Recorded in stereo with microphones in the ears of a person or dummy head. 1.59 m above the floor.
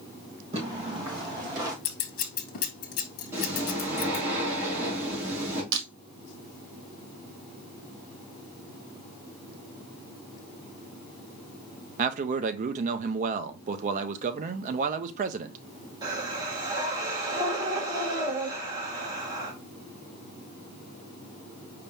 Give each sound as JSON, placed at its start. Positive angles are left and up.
{"t": 0.5, "sound": "footsteps", "side_deg": -25, "distance_m": 4.0}
{"t": 1.9, "sound": "scissors", "side_deg": 45, "distance_m": 1.0}
{"t": 3.3, "sound": "breathing", "side_deg": -5, "distance_m": 3.0}
{"t": 5.7, "sound": "breaking glass", "side_deg": -55, "distance_m": 1.4}
{"t": 12.0, "sound": "a man speaking", "side_deg": -40, "distance_m": 0.7}
{"t": 16.0, "sound": "breathing", "side_deg": -20, "distance_m": 1.8}